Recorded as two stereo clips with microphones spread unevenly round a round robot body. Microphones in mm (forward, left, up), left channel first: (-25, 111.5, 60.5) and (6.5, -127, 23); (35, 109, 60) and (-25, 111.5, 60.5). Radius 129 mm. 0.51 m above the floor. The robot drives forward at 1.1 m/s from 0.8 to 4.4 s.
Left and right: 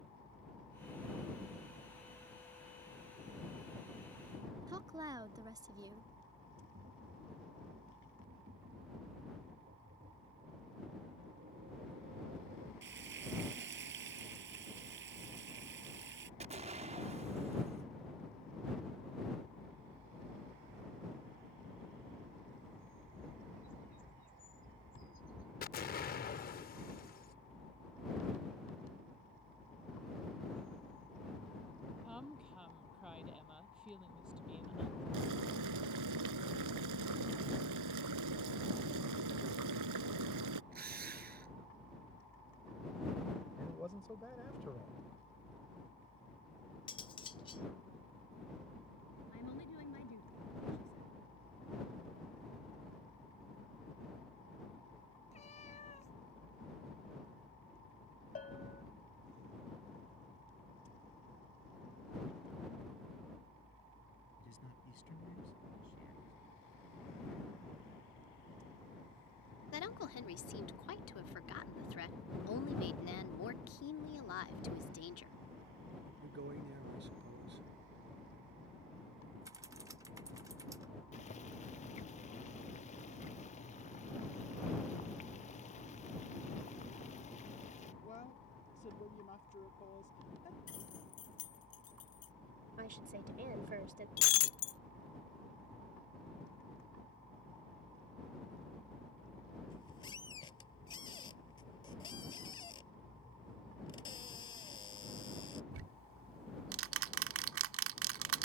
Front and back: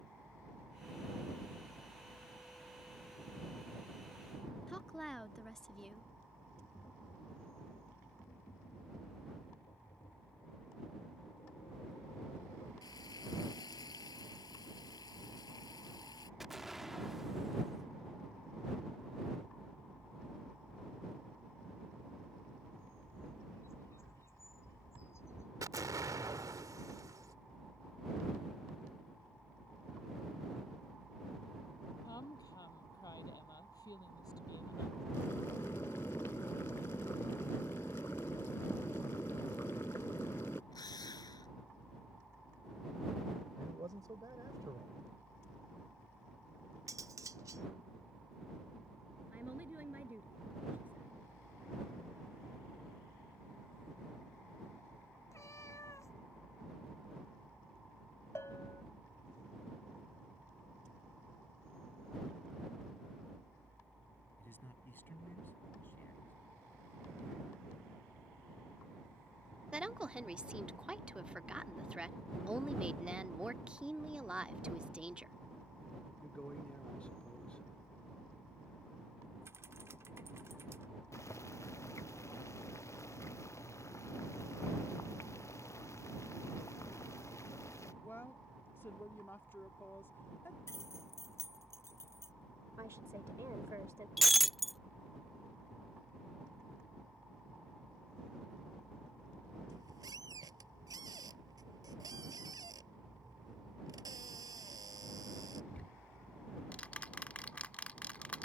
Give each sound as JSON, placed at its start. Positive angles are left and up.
{"t": 4.7, "sound": "a woman speaking", "azimuth_deg": -80}
{"t": 6.6, "sound": "tapping", "azimuth_deg": -25}
{"t": 12.8, "sound": "frying", "azimuth_deg": -35}
{"t": 16.4, "sound": "an explosion", "azimuth_deg": -105}
{"t": 23.0, "sound": "a bird", "azimuth_deg": 40}
{"t": 25.6, "sound": "an explosion", "azimuth_deg": 155}
{"t": 32.0, "sound": "a woman speaking", "azimuth_deg": 5}
{"t": 35.1, "sound": "boiling", "azimuth_deg": -75}
{"t": 40.7, "sound": "a drill", "azimuth_deg": -30}
{"t": 43.6, "sound": "a man speaking", "azimuth_deg": -170}
{"t": 46.9, "sound": "cutlery clinking", "azimuth_deg": 170}
{"t": 49.3, "sound": "a woman speaking", "azimuth_deg": 115}
{"t": 55.3, "sound": "a cat meowing", "azimuth_deg": 35}
{"t": 58.4, "sound": "a bell", "azimuth_deg": 35}
{"t": 64.4, "sound": "a man speaking", "azimuth_deg": 50}
{"t": 69.7, "sound": "a woman speaking", "azimuth_deg": 105}
{"t": 76.2, "sound": "a man speaking", "azimuth_deg": -75}
{"t": 79.4, "sound": "typing on a keyboard", "azimuth_deg": -150}
{"t": 81.1, "sound": "boiling", "azimuth_deg": 35}
{"t": 88.0, "sound": "a woman speaking", "azimuth_deg": 40}
{"t": 90.7, "sound": "keys jangling", "azimuth_deg": 40}
{"t": 92.8, "sound": "a woman speaking", "azimuth_deg": -135}
{"t": 94.2, "sound": "breaking glass", "azimuth_deg": 90}
{"t": 99.7, "sound": "a squeak", "azimuth_deg": 170}
{"t": 105.7, "sound": "ticking", "azimuth_deg": -75}